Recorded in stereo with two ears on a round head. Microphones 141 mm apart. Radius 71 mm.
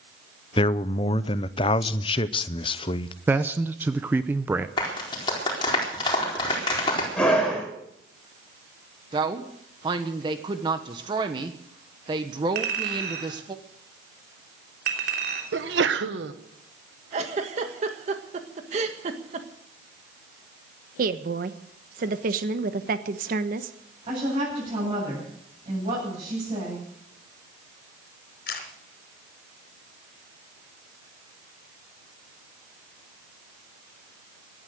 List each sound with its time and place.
0.6 s a man speaking: 35° left (ahead or behind), 0.6 m
3.3 s a man speaking: 10° right (ahead or behind), 0.6 m
4.8 s a clap: 30° left (ahead or behind), 4.5 m
7.2 s a scream: 5° left (ahead or behind), 6 m
9.1 s a woman speaking: 30° right (ahead or behind), 1.2 m
12.6 s a clink: 70° right (ahead or behind), 3.5 m
15.5 s a sneeze: 85° right, 1.4 m
17.1 s a giggle: 45° right (ahead or behind), 1.6 m
21.0 s a woman speaking: 60° right (ahead or behind), 1.2 m
24.1 s a woman speaking: 40° right (ahead or behind), 8.5 m
28.5 s a camera shutter: 65° left (ahead or behind), 3.5 m